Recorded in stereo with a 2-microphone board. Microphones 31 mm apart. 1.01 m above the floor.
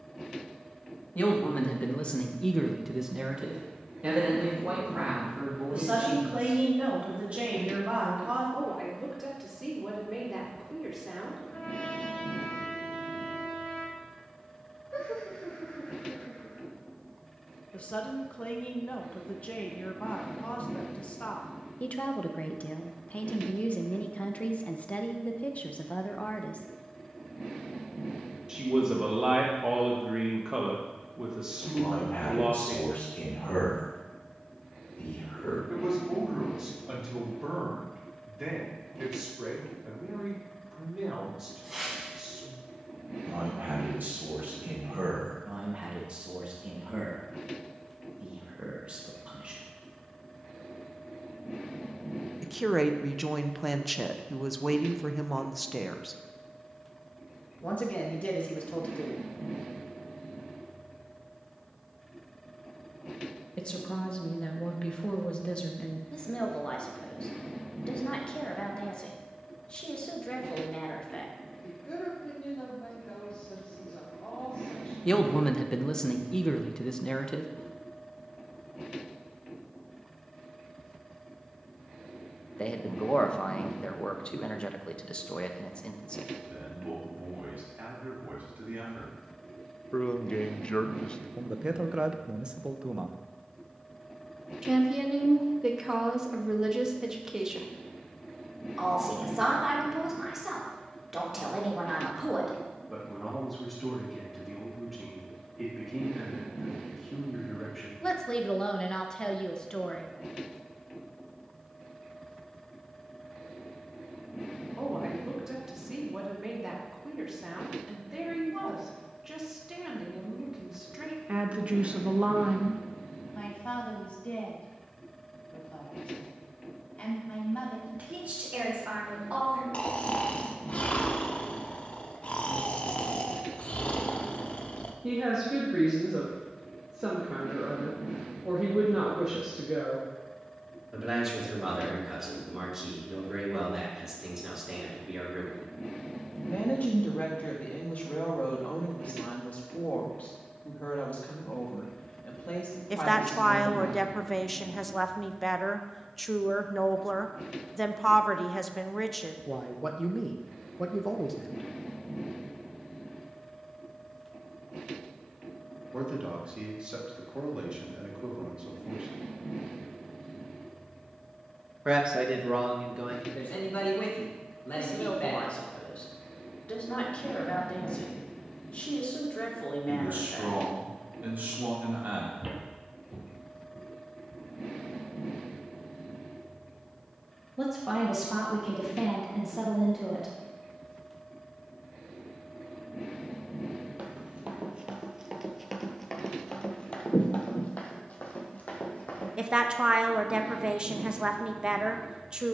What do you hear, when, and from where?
1.1 s a man speaking: 55° left (ahead or behind), 1.5 m; by 6.6 s 55° right (ahead or behind), 3.5 m
5.7 s a woman speaking: 45° right (ahead or behind), 4 m
8.5 s a woman speaking: 5° right (ahead or behind), 3 m
11.5 s a trumpet: 55° left (ahead or behind), 3.5 m
14.9 s laughter: 45° left (ahead or behind), 1.6 m
17.7 s a woman speaking: 40° left (ahead or behind), 1.1 m
21.8 s a woman speaking: 45° left (ahead or behind), 0.7 m
28.5 s a man speaking: 25° right (ahead or behind), 0.9 m
31.8 s a man speaking: 65° left (ahead or behind), 4 m
35.7 s a man speaking: 30° right (ahead or behind), 3 m
41.6 s a whoosh: 10° right (ahead or behind), 2.5 m
43.2 s a man speaking: 75° right (ahead or behind), 2.5 m
45.5 s a man speaking: 40° right (ahead or behind), 1.2 m
52.4 s a woman speaking: centre (ahead or behind), 0.6 m
57.6 s a man speaking: 45° left (ahead or behind), 1.5 m
63.6 s a woman speaking: 35° left (ahead or behind), 1.2 m
66.1 s a woman speaking: 35° left (ahead or behind), 1.4 m
71.6 s a woman speaking: 45° left (ahead or behind), 1.7 m
75.0 s a man speaking: 20° left (ahead or behind), 0.7 m
77.6 s a whoosh: 85° left, 3.5 m
82.6 s a man speaking: 30° left (ahead or behind), 0.7 m
86.4 s a man speaking: 70° right (ahead or behind), 2.5 m
89.9 s a man speaking: 30° left (ahead or behind), 0.5 m
91.4 s a man speaking: 30° right (ahead or behind), 0.6 m
94.6 s a woman speaking: 20° right (ahead or behind), 1.1 m
98.8 s a woman speaking: 10° right (ahead or behind), 2.5 m
102.9 s a man speaking: 5° right (ahead or behind), 1.4 m
108.0 s a woman speaking: 25° left (ahead or behind), 0.8 m
114.8 s a woman speaking: 15° right (ahead or behind), 2 m
121.3 s a woman speaking: 40° right (ahead or behind), 0.8 m
123.3 s a man speaking: 45° left (ahead or behind), 2.5 m
127.9 s a woman speaking: 60° right (ahead or behind), 3 m
129.7 s snoring: 45° left (ahead or behind), 0.7 m
135.0 s a woman speaking: 30° right (ahead or behind), 1.5 m
140.9 s a man speaking: 20° right (ahead or behind), 3 m
146.4 s a woman speaking: 50° left (ahead or behind), 1.9 m
152.9 s a woman speaking: 5° left (ahead or behind), 0.5 m
159.5 s a man speaking: 5° left (ahead or behind), 0.6 m
165.9 s a man speaking: 30° right (ahead or behind), 1.6 m
171.8 s a man speaking: 30° right (ahead or behind), 1.2 m
173.3 s a man speaking: 80° left, 3.5 m
174.7 s a woman speaking: 45° left (ahead or behind), 2.0 m
179.9 s a man speaking: 80° right, 2.5 m
182.4 s footsteps: 25° right (ahead or behind), 1.6 m; by 186.2 s 40° left (ahead or behind), 2 m
187.6 s a woman speaking: 10° right (ahead or behind), 1.3 m
194.0 s running footsteps: 50° right (ahead or behind), 1.4 m; by 199.3 s 65° left (ahead or behind), 2.5 m
199.4 s a woman speaking: 30° right (ahead or behind), 0.8 m